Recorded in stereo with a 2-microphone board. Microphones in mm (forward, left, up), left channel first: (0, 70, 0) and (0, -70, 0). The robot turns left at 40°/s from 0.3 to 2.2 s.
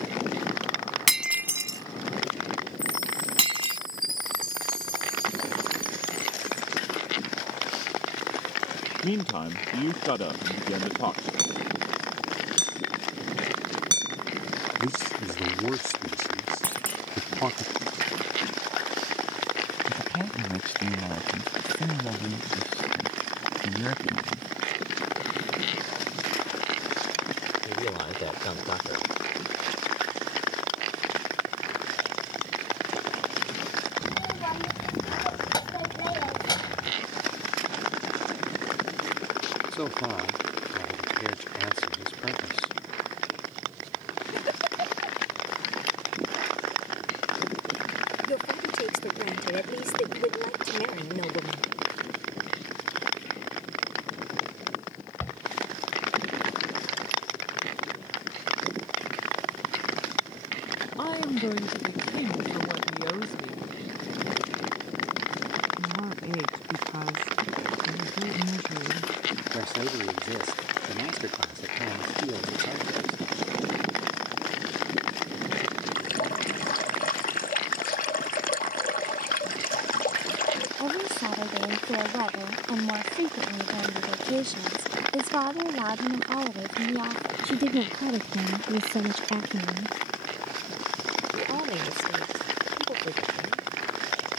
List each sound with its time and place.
1.1 s breaking glass: centre (ahead or behind); by 3.8 s 40° right (ahead or behind)
2.8 s a chime: 75° right (ahead or behind)
9.0 s a man speaking: 40° left (ahead or behind)
11.4 s hammering: 30° right (ahead or behind)
14.8 s a man speaking: 20° right (ahead or behind)
16.6 s a clunk: 15° left (ahead or behind)
19.9 s a man speaking: 10° left (ahead or behind)
27.6 s a man speaking: 40° left (ahead or behind)
34.0 s a child speaking: 30° left (ahead or behind)
39.7 s a man speaking: 5° left (ahead or behind)
44.3 s a giggle: 55° right (ahead or behind)
48.3 s a woman speaking: 70° left (ahead or behind)
55.2 s a shout: 15° left (ahead or behind)
61.0 s a woman speaking: 30° left (ahead or behind)
65.8 s a woman speaking: 40° right (ahead or behind)
69.5 s a man speaking: 30° right (ahead or behind)
76.0 s a running tap: 75° left (ahead or behind)
80.8 s a woman speaking: 30° right (ahead or behind)
87.4 s a woman speaking: 45° right (ahead or behind)
91.3 s a woman speaking: 55° right (ahead or behind)